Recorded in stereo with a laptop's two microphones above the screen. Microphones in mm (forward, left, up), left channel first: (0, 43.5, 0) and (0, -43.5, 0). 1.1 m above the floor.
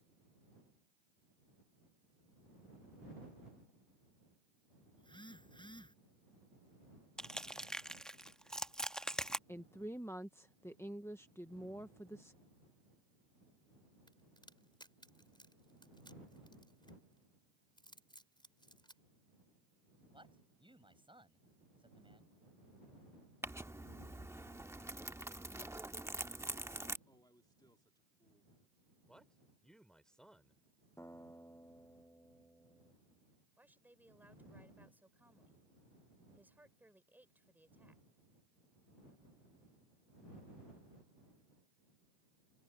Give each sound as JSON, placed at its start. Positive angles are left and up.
{"t": 5.0, "sound": "a phone buzzing", "side_deg": 65}
{"t": 7.2, "sound": "crushing", "side_deg": 5}
{"t": 9.5, "sound": "a woman speaking", "side_deg": 30}
{"t": 14.1, "sound": "a crack", "side_deg": 60}
{"t": 20.1, "sound": "a man speaking", "side_deg": -75}
{"t": 23.4, "sound": "crumpling", "side_deg": -30}
{"t": 27.1, "sound": "a man speaking", "side_deg": 50}
{"t": 29.1, "sound": "a man speaking", "side_deg": 5}
{"t": 31.0, "sound": "a guitar", "side_deg": 30}
{"t": 33.6, "sound": "a woman speaking", "side_deg": -20}